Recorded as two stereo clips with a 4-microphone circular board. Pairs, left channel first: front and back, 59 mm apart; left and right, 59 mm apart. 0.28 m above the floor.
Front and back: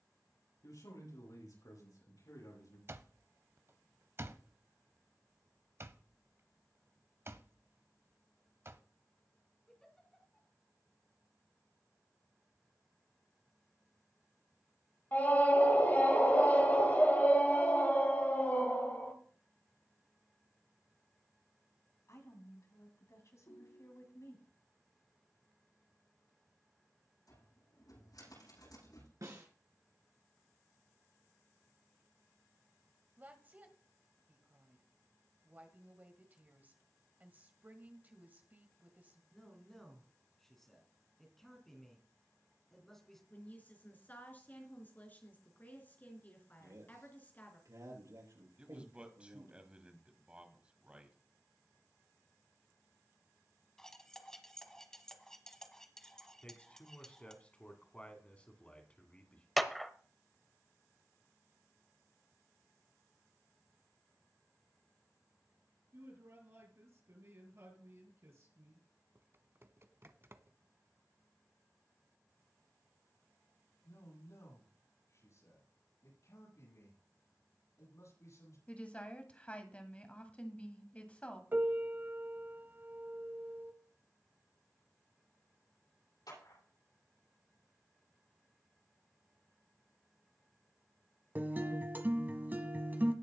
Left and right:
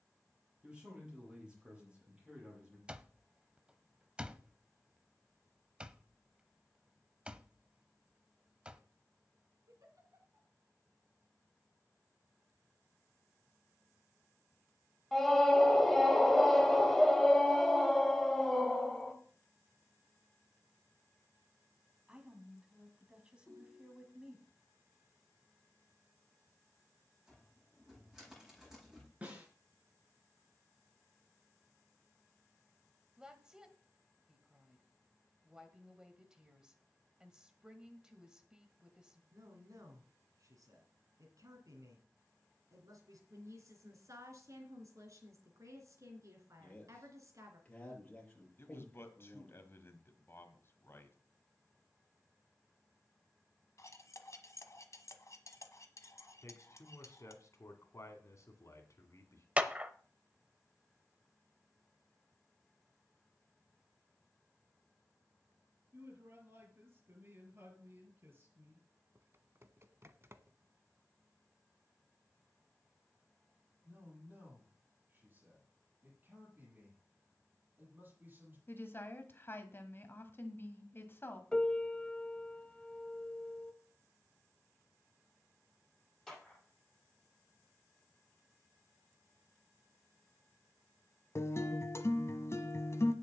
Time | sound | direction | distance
0.6 | a man speaking | 15° right | 6.5 m
2.9 | an alarm clock | 155° right | 0.6 m
9.7 | a giggle | 75° right | 3 m
15.1 | a scream | 10° left | 1.7 m
22.1 | a woman speaking | 20° right | 2.5 m
23.5 | a ringtone | 15° left | 6.5 m
27.3 | a cupboard door | 5° right | 9.5 m
29.2 | a snare drum | 155° right | 4 m
33.2 | a woman speaking | 155° right | 1.6 m
39.3 | a man speaking | 85° right | 3 m
43.3 | a woman speaking | 60° right | 3 m
46.6 | a man speaking | 160° left | 5 m
48.6 | a man speaking | 115° left | 1.7 m
53.8 | cutlery clinking | 80° left | 1.3 m
56.4 | a man speaking | 70° left | 2.5 m
59.6 | a clap | 85° right | 0.8 m
65.9 | a man speaking | 140° right | 5.5 m
69.2 | typing on a keyboard | 135° right | 0.7 m
73.8 | a man speaking | 30° right | 8 m
78.7 | a woman speaking | 60° left | 1.6 m
81.5 | a piano | 155° left | 0.8 m
86.3 | a clap | 5° left | 8 m
91.3 | a guitar | 125° left | 1.0 m